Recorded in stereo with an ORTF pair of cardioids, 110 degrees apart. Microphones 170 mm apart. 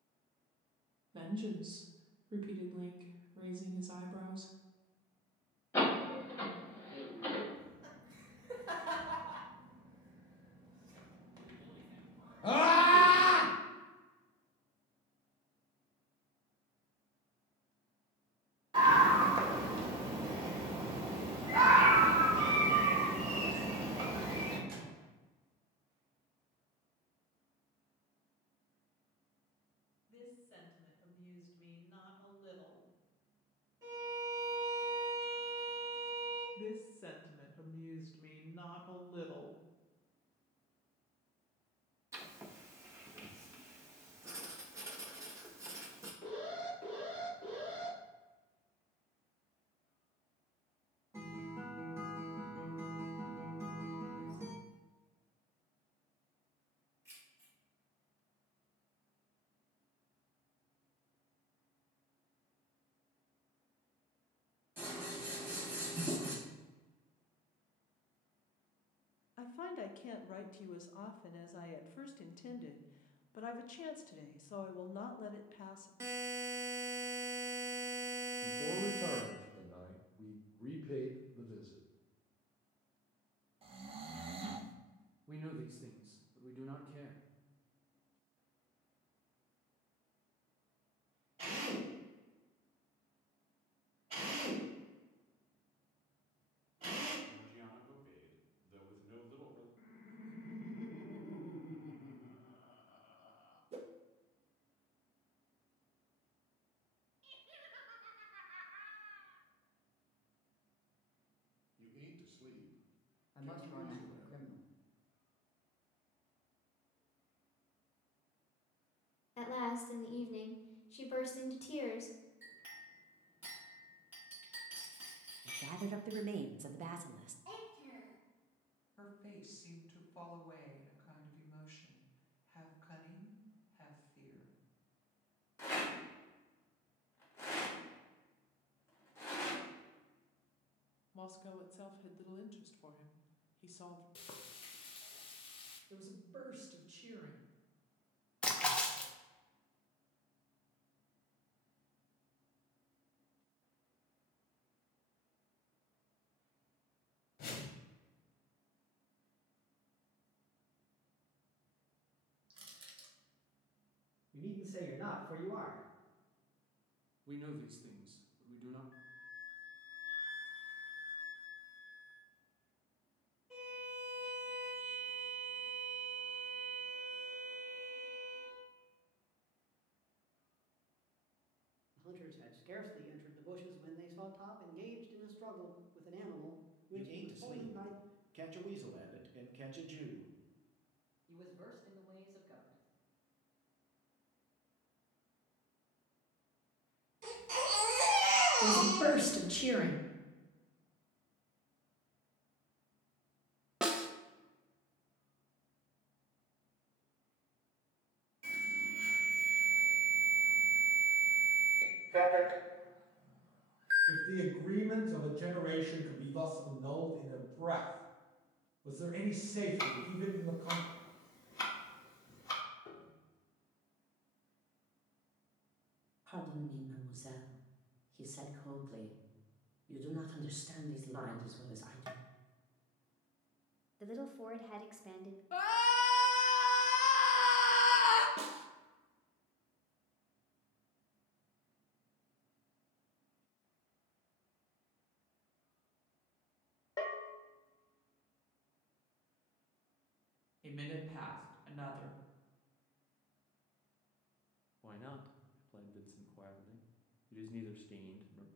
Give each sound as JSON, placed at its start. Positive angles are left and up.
{"t": 1.1, "sound": "a woman speaking", "azimuth_deg": -30, "distance_m": 1.1}
{"t": 5.7, "sound": "a door slam", "azimuth_deg": 15, "distance_m": 1.6}
{"t": 7.5, "sound": "laughter", "azimuth_deg": -25, "distance_m": 2.0}
{"t": 12.4, "sound": "a scream", "azimuth_deg": 30, "distance_m": 1.2}
{"t": 18.7, "sound": "a scream", "azimuth_deg": -30, "distance_m": 1.9}
{"t": 24.7, "sound": "a microwave", "azimuth_deg": -60, "distance_m": 1.0}
{"t": 30.1, "sound": "a woman speaking", "azimuth_deg": 15, "distance_m": 1.6}
{"t": 33.8, "sound": "a violin", "azimuth_deg": -20, "distance_m": 1.5}
{"t": 36.6, "sound": "a woman speaking", "azimuth_deg": 15, "distance_m": 0.6}
{"t": 42.1, "sound": "writing", "azimuth_deg": -15, "distance_m": 1.0}
{"t": 46.2, "sound": "an alarm", "azimuth_deg": -5, "distance_m": 1.6}
{"t": 51.1, "sound": "a guitar", "azimuth_deg": -15, "distance_m": 1.3}
{"t": 57.0, "sound": "keys jangling", "azimuth_deg": -15, "distance_m": 1.9}
{"t": 64.8, "sound": "scissors", "azimuth_deg": -10, "distance_m": 1.8}
{"t": 69.4, "sound": "a woman speaking", "azimuth_deg": 50, "distance_m": 0.6}
{"t": 76.0, "sound": "a buzzer", "azimuth_deg": -15, "distance_m": 0.7}
{"t": 78.4, "sound": "a man speaking", "azimuth_deg": 5, "distance_m": 0.6}
{"t": 83.6, "sound": "snoring", "azimuth_deg": -35, "distance_m": 0.5}
{"t": 85.3, "sound": "a man speaking", "azimuth_deg": -10, "distance_m": 0.5}
{"t": 91.4, "sound": "a drill", "azimuth_deg": -35, "distance_m": 1.9}
{"t": 97.3, "sound": "a man speaking", "azimuth_deg": -35, "distance_m": 1.8}
{"t": 99.8, "sound": "laughter", "azimuth_deg": 50, "distance_m": 1.0}
{"t": 103.7, "sound": "a whoosh", "azimuth_deg": -35, "distance_m": 0.6}
{"t": 107.2, "sound": "laughter", "azimuth_deg": -40, "distance_m": 1.1}
{"t": 111.8, "sound": "a man speaking", "azimuth_deg": -30, "distance_m": 1.3}
{"t": 113.3, "sound": "a man speaking", "azimuth_deg": 30, "distance_m": 1.1}
{"t": 119.4, "sound": "a woman speaking", "azimuth_deg": 40, "distance_m": 0.9}
{"t": 122.4, "sound": "a clink", "azimuth_deg": -10, "distance_m": 1.9}
{"t": 125.5, "sound": "a woman speaking", "azimuth_deg": -45, "distance_m": 0.6}
{"t": 127.5, "sound": "a child speaking", "azimuth_deg": -35, "distance_m": 1.8}
{"t": 129.0, "sound": "a woman speaking", "azimuth_deg": 15, "distance_m": 1.8}
{"t": 135.6, "sound": "a rattle", "azimuth_deg": 15, "distance_m": 1.3}
{"t": 141.1, "sound": "a woman speaking", "azimuth_deg": 40, "distance_m": 0.6}
{"t": 144.2, "sound": "frying", "azimuth_deg": 30, "distance_m": 0.6}
{"t": 145.9, "sound": "a woman speaking", "azimuth_deg": -45, "distance_m": 1.3}
{"t": 148.4, "sound": "a splash", "azimuth_deg": 5, "distance_m": 0.7}
{"t": 157.4, "sound": "a whoosh", "azimuth_deg": 60, "distance_m": 0.9}
{"t": 162.5, "sound": "crushing", "azimuth_deg": -30, "distance_m": 0.9}
{"t": 164.3, "sound": "a man speaking", "azimuth_deg": -45, "distance_m": 1.8}
{"t": 167.3, "sound": "a man speaking", "azimuth_deg": -30, "distance_m": 0.8}
{"t": 168.9, "sound": "a flute", "azimuth_deg": 65, "distance_m": 0.6}
{"t": 173.5, "sound": "a violin", "azimuth_deg": 0, "distance_m": 1.9}
{"t": 182.0, "sound": "a man speaking", "azimuth_deg": -55, "distance_m": 0.9}
{"t": 186.9, "sound": "a man speaking", "azimuth_deg": -45, "distance_m": 1.0}
{"t": 191.3, "sound": "a man speaking", "azimuth_deg": -20, "distance_m": 1.9}
{"t": 197.2, "sound": "a baby crying", "azimuth_deg": -50, "distance_m": 1.6}
{"t": 198.6, "sound": "a woman speaking", "azimuth_deg": 5, "distance_m": 1.3}
{"t": 203.8, "sound": "a snare drum", "azimuth_deg": -5, "distance_m": 0.6}
{"t": 208.4, "sound": "an alarm", "azimuth_deg": -35, "distance_m": 1.6}
{"t": 214.1, "sound": "a man speaking", "azimuth_deg": -50, "distance_m": 1.5}
{"t": 219.8, "sound": "ticking", "azimuth_deg": 20, "distance_m": 0.9}
{"t": 222.8, "sound": "a piano", "azimuth_deg": 50, "distance_m": 0.7}
{"t": 226.3, "sound": "a woman speaking", "azimuth_deg": -15, "distance_m": 1.4}
{"t": 232.1, "sound": "tapping", "azimuth_deg": -25, "distance_m": 0.6}
{"t": 234.0, "sound": "a woman speaking", "azimuth_deg": -5, "distance_m": 0.8}
{"t": 235.5, "sound": "a shout", "azimuth_deg": 50, "distance_m": 0.7}
{"t": 238.4, "sound": "a snare drum", "azimuth_deg": -40, "distance_m": 0.6}
{"t": 247.0, "sound": "a bell", "azimuth_deg": 25, "distance_m": 1.0}
{"t": 250.6, "sound": "a woman speaking", "azimuth_deg": 0, "distance_m": 1.4}
{"t": 254.8, "sound": "a man speaking", "azimuth_deg": 10, "distance_m": 0.7}